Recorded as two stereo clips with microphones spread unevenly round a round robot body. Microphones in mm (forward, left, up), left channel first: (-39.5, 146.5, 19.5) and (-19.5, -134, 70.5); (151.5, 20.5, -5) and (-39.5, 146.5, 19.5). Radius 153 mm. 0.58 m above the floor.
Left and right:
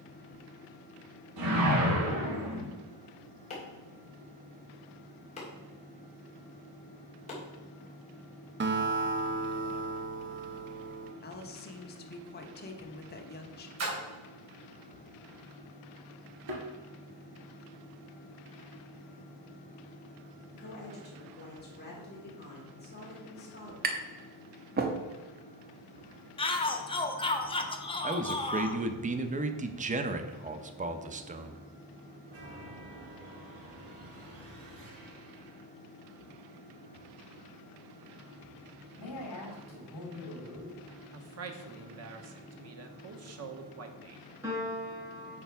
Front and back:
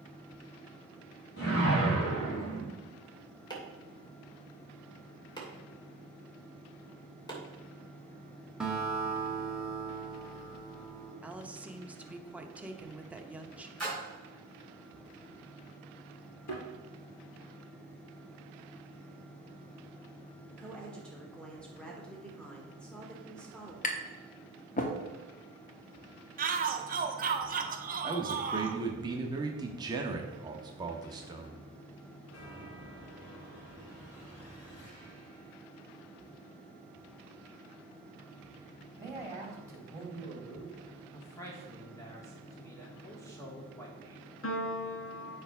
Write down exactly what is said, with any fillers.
Alice seems to be quite taken with that young chief. Coadjutor glanced rapidly behind and saw that he was following. Ow! Ow! Ow! Ow! I was afraid you had been a very degenerate, Osbaldistone. May I ask to whom you allude? Frightfully embarrassing to me, that whole show of white paint.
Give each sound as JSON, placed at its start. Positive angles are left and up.
{"t": 1.4, "sound": "a whoosh", "azimuth_deg": -85, "distance_m": 2.5}
{"t": 3.5, "sound": "chopping", "azimuth_deg": 35, "distance_m": 2.5}
{"t": 8.6, "sound": "a guitar", "azimuth_deg": -120, "distance_m": 0.9}
{"t": 11.2, "sound": "a woman speaking", "azimuth_deg": 60, "distance_m": 1.1}
{"t": 13.8, "sound": "a splash", "azimuth_deg": -120, "distance_m": 3.5}
{"t": 16.5, "sound": "a thud", "azimuth_deg": -70, "distance_m": 2.5}
{"t": 20.5, "sound": "a woman speaking", "azimuth_deg": 50, "distance_m": 1.7}
{"t": 23.8, "sound": "tapping", "azimuth_deg": -30, "distance_m": 0.9}
{"t": 26.4, "sound": "a shout", "azimuth_deg": 125, "distance_m": 1.0}
{"t": 28.0, "sound": "a man speaking", "azimuth_deg": -145, "distance_m": 0.7}
{"t": 32.3, "sound": "a chime", "azimuth_deg": -45, "distance_m": 2.0}
{"t": 38.9, "sound": "a man speaking", "azimuth_deg": 70, "distance_m": 3.5}
{"t": 41.1, "sound": "a man speaking", "azimuth_deg": -100, "distance_m": 1.0}
{"t": 44.4, "sound": "a piano", "azimuth_deg": -5, "distance_m": 1.7}